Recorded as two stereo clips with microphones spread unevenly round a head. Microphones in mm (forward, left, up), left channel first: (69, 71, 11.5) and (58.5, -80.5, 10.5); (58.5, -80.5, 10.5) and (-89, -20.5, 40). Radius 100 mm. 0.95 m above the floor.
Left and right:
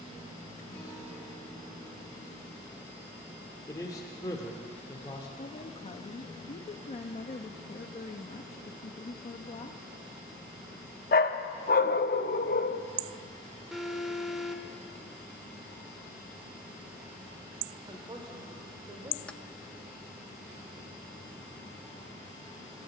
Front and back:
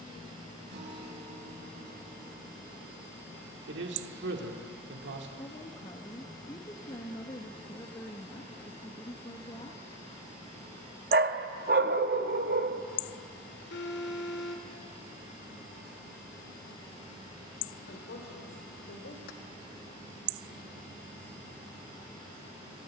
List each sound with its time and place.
0.7 s a guitar: 165° left, 6 m
3.7 s a man speaking: 160° left, 3 m
5.4 s a woman speaking: 40° left, 1.4 m
11.1 s a dog barking: 125° left, 0.6 m
13.7 s an alarm: 5° right, 2 m
17.9 s a woman speaking: 35° right, 3 m
19.3 s keys jangling: 5° left, 1.4 m